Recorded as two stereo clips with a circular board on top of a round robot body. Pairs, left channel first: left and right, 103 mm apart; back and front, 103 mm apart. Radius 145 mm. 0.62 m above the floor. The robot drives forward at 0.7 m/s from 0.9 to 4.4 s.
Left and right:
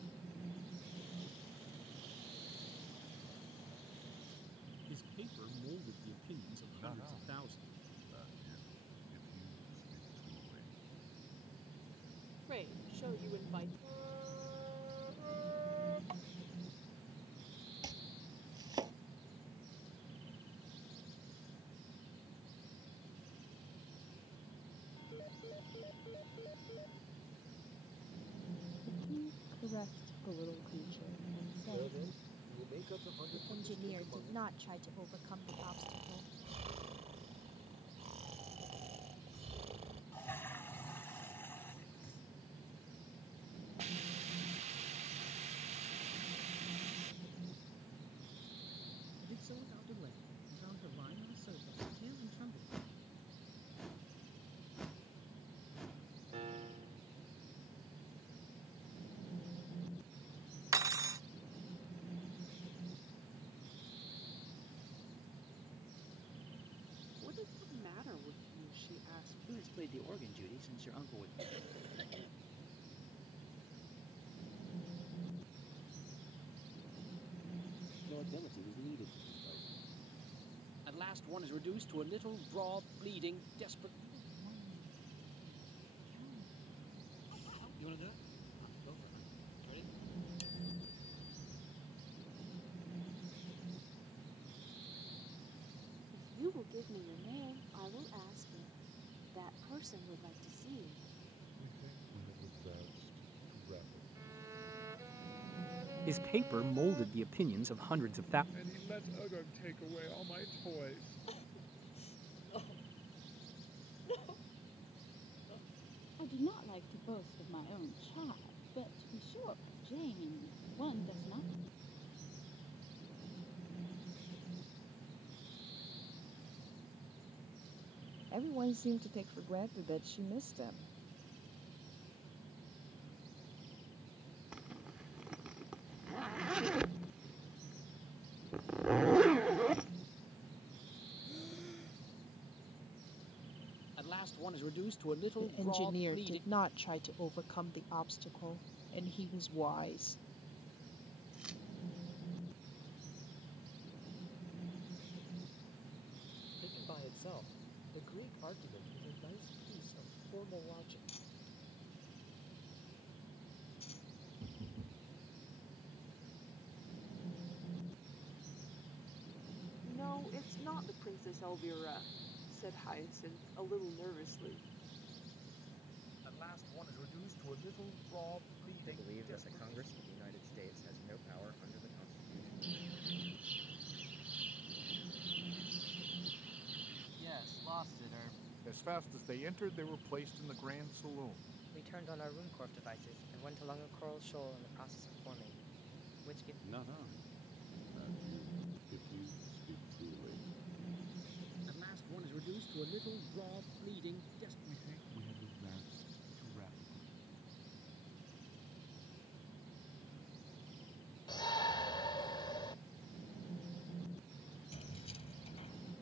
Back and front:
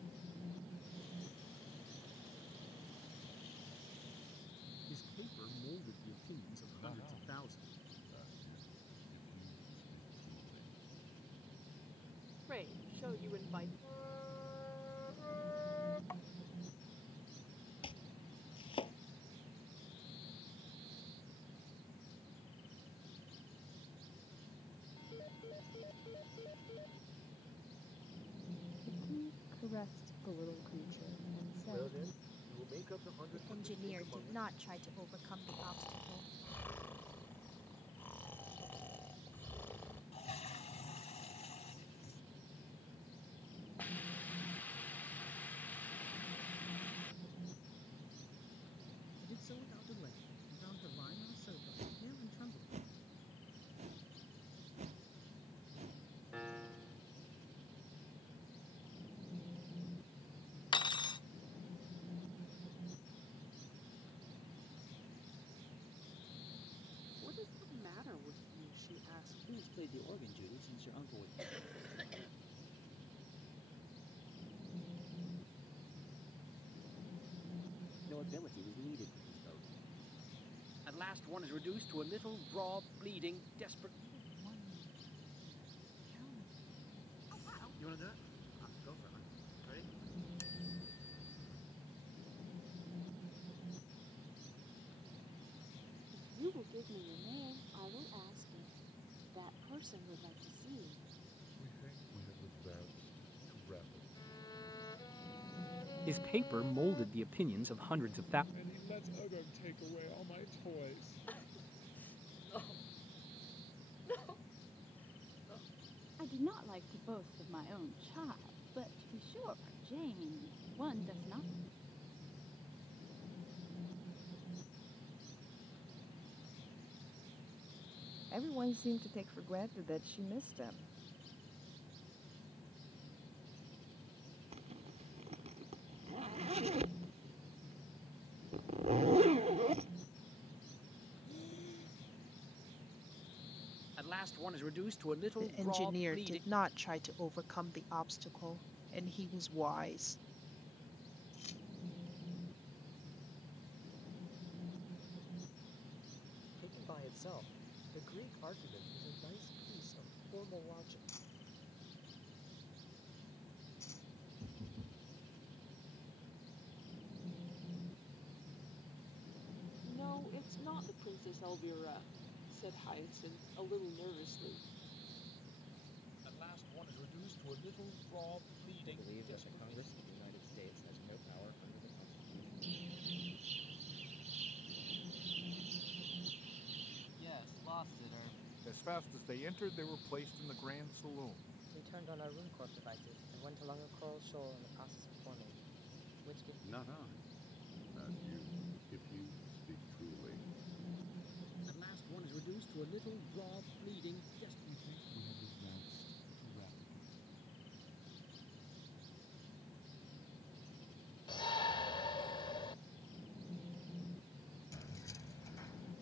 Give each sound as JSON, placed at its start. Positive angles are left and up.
{"t": 4.9, "sound": "a man speaking", "azimuth_deg": -125}
{"t": 6.7, "sound": "a man speaking", "azimuth_deg": -150}
{"t": 12.5, "sound": "a woman speaking", "azimuth_deg": -75}
{"t": 13.8, "sound": "a flute", "azimuth_deg": -115}
{"t": 16.1, "sound": "tapping", "azimuth_deg": -115}
{"t": 17.8, "sound": "chopping", "azimuth_deg": -145}
{"t": 25.0, "sound": "a phone ringing", "azimuth_deg": 135}
{"t": 28.9, "sound": "a woman speaking", "azimuth_deg": 125}
{"t": 31.7, "sound": "a man speaking", "azimuth_deg": -75}
{"t": 33.3, "sound": "a woman speaking", "azimuth_deg": -80}
{"t": 35.5, "sound": "snoring", "azimuth_deg": -110}
{"t": 40.1, "sound": "a toilet flushing", "azimuth_deg": 160}
{"t": 43.8, "sound": "a hiss", "azimuth_deg": -105}
{"t": 49.2, "sound": "a man speaking", "azimuth_deg": -125}
{"t": 51.8, "sound": "a whoosh", "azimuth_deg": 5}
{"t": 56.3, "sound": "a piano", "azimuth_deg": -80}
{"t": 60.7, "sound": "cutlery clinking", "azimuth_deg": -145}
{"t": 67.2, "sound": "a woman speaking", "azimuth_deg": -50}
{"t": 69.5, "sound": "a man speaking", "azimuth_deg": 175}
{"t": 71.4, "sound": "a cough", "azimuth_deg": -80}
{"t": 78.1, "sound": "a man speaking", "azimuth_deg": 110}
{"t": 80.9, "sound": "a man speaking", "azimuth_deg": -75}
{"t": 84.0, "sound": "a woman speaking", "azimuth_deg": -85}
{"t": 87.3, "sound": "a bicycle bell", "azimuth_deg": 115}
{"t": 96.1, "sound": "a woman speaking", "azimuth_deg": -40}
{"t": 101.6, "sound": "a man speaking", "azimuth_deg": -105}
{"t": 104.2, "sound": "a violin", "azimuth_deg": -145}
{"t": 106.1, "sound": "a man speaking", "azimuth_deg": -50}
{"t": 108.5, "sound": "a man speaking", "azimuth_deg": 165}
{"t": 111.3, "sound": "crying", "azimuth_deg": 105}
{"t": 116.2, "sound": "a woman speaking", "azimuth_deg": 80}
{"t": 128.3, "sound": "a woman speaking", "azimuth_deg": -75}
{"t": 134.5, "sound": "a zipper", "azimuth_deg": -10}
{"t": 141.2, "sound": "breathing", "azimuth_deg": 180}
{"t": 144.0, "sound": "a man speaking", "azimuth_deg": 85}
{"t": 145.4, "sound": "a woman speaking", "azimuth_deg": 90}
{"t": 151.3, "sound": "keys jangling", "azimuth_deg": -170}
{"t": 156.6, "sound": "a man speaking", "azimuth_deg": 130}
{"t": 161.1, "sound": "crumpling", "azimuth_deg": 115}
{"t": 164.4, "sound": "knocking", "azimuth_deg": -50}
{"t": 169.8, "sound": "a woman speaking", "azimuth_deg": 155}
{"t": 176.2, "sound": "a man speaking", "azimuth_deg": 150}
{"t": 178.9, "sound": "a man speaking", "azimuth_deg": -155}
{"t": 182.6, "sound": "a bird", "azimuth_deg": -10}
{"t": 187.2, "sound": "a man speaking", "azimuth_deg": -145}
{"t": 188.7, "sound": "a man speaking", "azimuth_deg": -135}
{"t": 191.7, "sound": "a man speaking", "azimuth_deg": 5}
{"t": 196.6, "sound": "a man speaking", "azimuth_deg": -105}
{"t": 201.7, "sound": "a man speaking", "azimuth_deg": -140}
{"t": 204.7, "sound": "a man speaking", "azimuth_deg": -160}
{"t": 211.3, "sound": "a shout", "azimuth_deg": 135}
{"t": 214.7, "sound": "keys jangling", "azimuth_deg": 120}